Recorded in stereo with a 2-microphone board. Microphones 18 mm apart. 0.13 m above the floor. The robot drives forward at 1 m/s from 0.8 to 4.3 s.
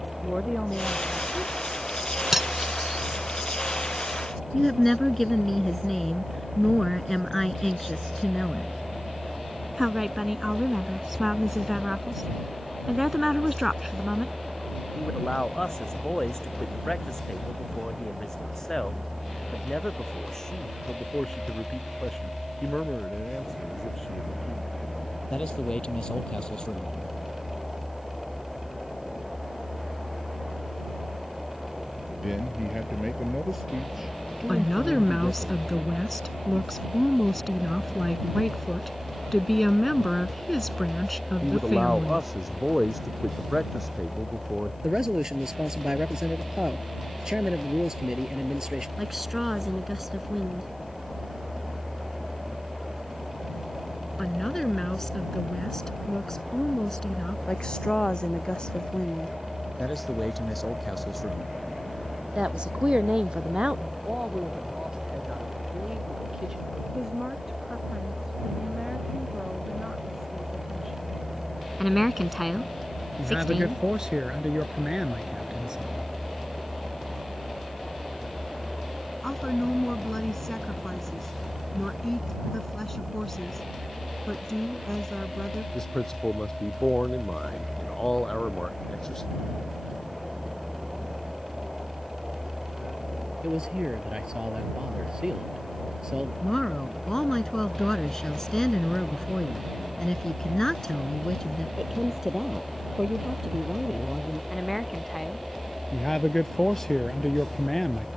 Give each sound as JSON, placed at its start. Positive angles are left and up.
{"t": 0.2, "sound": "a woman speaking", "side_deg": 0}
{"t": 2.3, "sound": "cutlery clinking", "side_deg": -25}
{"t": 4.5, "sound": "a woman speaking", "side_deg": 10}
{"t": 9.8, "sound": "a woman speaking", "side_deg": -15}
{"t": 14.9, "sound": "a man speaking", "side_deg": 35}
{"t": 20.9, "sound": "a man speaking", "side_deg": 15}
{"t": 25.3, "sound": "a man speaking", "side_deg": 65}
{"t": 32.2, "sound": "a man speaking", "side_deg": -20}
{"t": 34.5, "sound": "a woman speaking", "side_deg": 15}
{"t": 41.4, "sound": "a man speaking", "side_deg": -10}
{"t": 44.8, "sound": "a man speaking", "side_deg": -40}
{"t": 49.0, "sound": "a woman speaking", "side_deg": -15}
{"t": 54.2, "sound": "a woman speaking", "side_deg": 35}
{"t": 57.5, "sound": "a woman speaking", "side_deg": 60}
{"t": 59.8, "sound": "a man speaking", "side_deg": 5}
{"t": 62.4, "sound": "a woman speaking", "side_deg": -75}
{"t": 64.0, "sound": "a man speaking", "side_deg": -40}
{"t": 66.9, "sound": "a woman speaking", "side_deg": -25}
{"t": 71.8, "sound": "a woman speaking", "side_deg": 0}
{"t": 73.2, "sound": "a man speaking", "side_deg": -40}
{"t": 79.2, "sound": "a woman speaking", "side_deg": 25}
{"t": 85.7, "sound": "a man speaking", "side_deg": 30}
{"t": 93.4, "sound": "a man speaking", "side_deg": -55}
{"t": 96.4, "sound": "a woman speaking", "side_deg": 35}
{"t": 101.8, "sound": "a woman speaking", "side_deg": -20}
{"t": 104.5, "sound": "a woman speaking", "side_deg": 0}
{"t": 105.9, "sound": "a man speaking", "side_deg": 25}